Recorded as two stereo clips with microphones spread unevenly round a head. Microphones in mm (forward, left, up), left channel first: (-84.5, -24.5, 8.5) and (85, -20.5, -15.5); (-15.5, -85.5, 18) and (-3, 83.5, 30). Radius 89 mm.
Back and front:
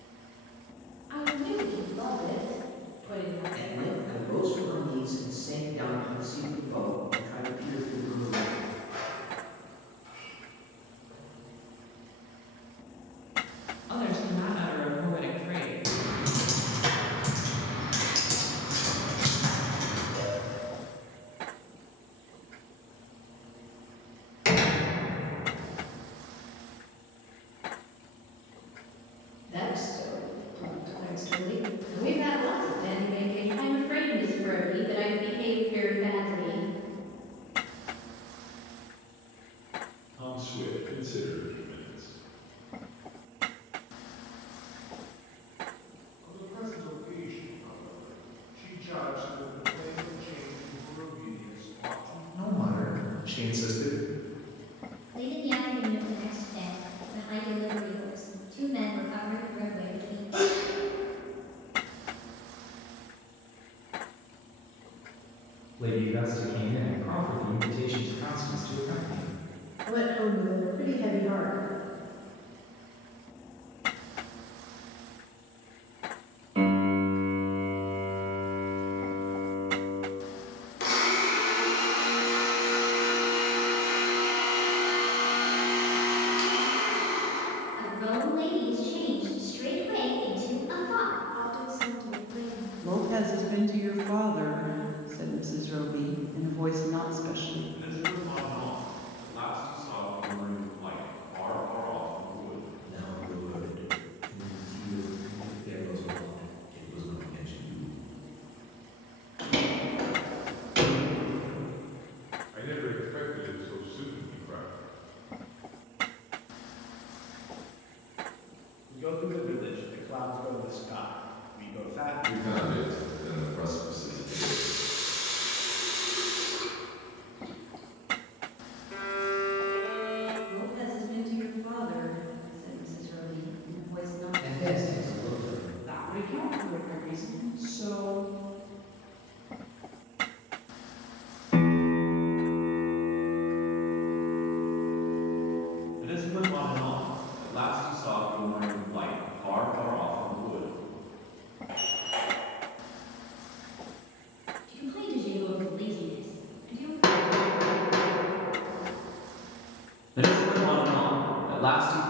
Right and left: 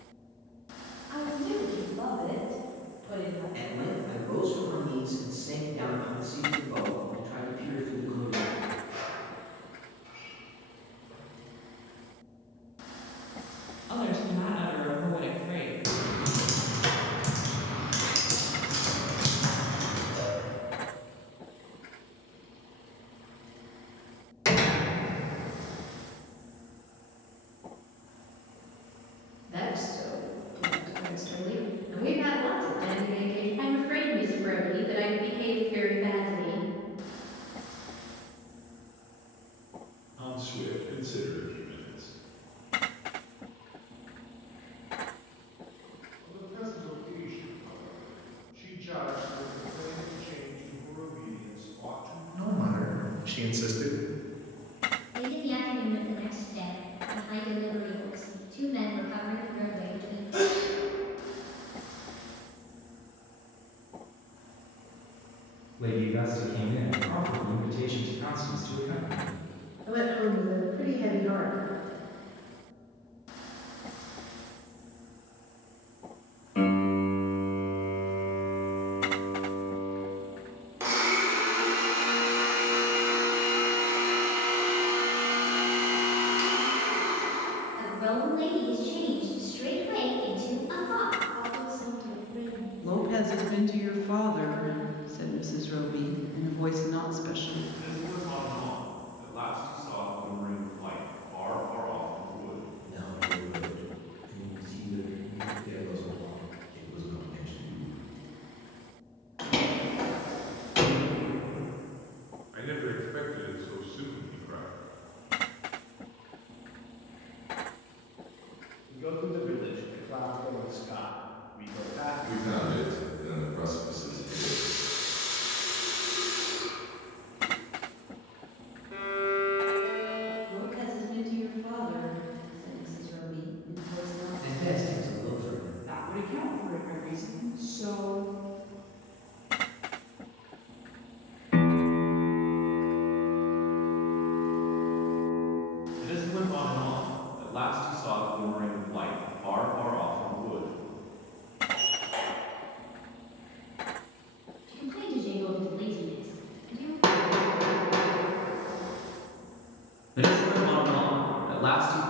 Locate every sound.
1.1 s a woman speaking: 160° left, 1.3 m; by 3.4 s 145° left, 2.5 m
3.5 s a man speaking: 140° left, 1.1 m
8.3 s a clink: 140° left, 1.8 m
13.9 s a woman speaking: 150° right, 0.7 m
15.8 s typing on a keyboard: 65° left, 0.9 m
20.1 s a cowbell: 135° right, 1.7 m
24.4 s a door slam: 165° right, 1.0 m
29.5 s a woman speaking: 145° left, 2.0 m
33.6 s a woman speaking: 120° left, 1.5 m
40.2 s a man speaking: 110° left, 1.6 m
46.2 s a man speaking: 135° left, 2.0 m
52.3 s a man speaking: 110° left, 0.7 m
55.1 s a woman speaking: 115° right, 1.3 m
60.3 s a sneeze: 120° right, 1.6 m
65.8 s a man speaking: 110° right, 0.9 m
69.9 s a woman speaking: 120° left, 1.9 m
76.5 s a piano: 50° right, 1.0 m
80.8 s a blender: 160° left, 0.7 m
87.8 s a woman speaking: 155° right, 1.6 m
91.3 s a woman speaking: 45° left, 0.6 m
92.8 s a woman speaking: 75° right, 0.5 m
97.7 s a man speaking: 170° right, 1.6 m
102.8 s a man speaking: 140° right, 1.6 m
109.4 s a door slam: 20° right, 1.2 m
112.5 s a man speaking: 80° left, 0.9 m
118.9 s a man speaking: 135° right, 0.9 m
122.2 s a man speaking: 110° left, 1.7 m
124.1 s a running tap: 95° right, 1.0 m
128.9 s a violin: 120° left, 0.6 m
130.5 s a woman speaking: 20° left, 0.6 m
134.4 s a man speaking: 90° left, 1.2 m
135.8 s a woman speaking: 120° left, 1.9 m
141.5 s a piano: 120° right, 0.7 m
146.0 s a man speaking: 175° left, 1.7 m
151.7 s a sliding door: 75° left, 1.3 m
154.7 s a woman speaking: 155° right, 1.1 m
157.0 s hammering: 140° left, 0.7 m
160.2 s a man speaking: 115° right, 0.7 m